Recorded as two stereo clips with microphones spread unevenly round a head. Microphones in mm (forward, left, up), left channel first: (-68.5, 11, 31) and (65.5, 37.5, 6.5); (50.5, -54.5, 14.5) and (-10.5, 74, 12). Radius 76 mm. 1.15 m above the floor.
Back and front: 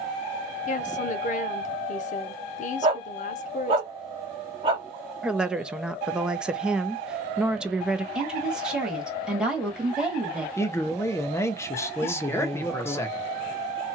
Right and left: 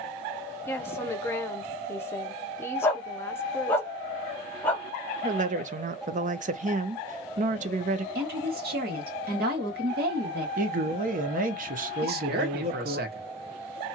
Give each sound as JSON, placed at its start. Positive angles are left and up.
{"t": 0.7, "sound": "a woman speaking", "azimuth_deg": -135, "distance_m": 0.6}
{"t": 2.8, "sound": "a dog barking", "azimuth_deg": -5, "distance_m": 0.6}
{"t": 5.2, "sound": "a woman speaking", "azimuth_deg": 90, "distance_m": 0.6}
{"t": 8.2, "sound": "a woman speaking", "azimuth_deg": 95, "distance_m": 1.7}
{"t": 10.6, "sound": "a man speaking", "azimuth_deg": 115, "distance_m": 0.8}
{"t": 12.0, "sound": "a man speaking", "azimuth_deg": 115, "distance_m": 1.0}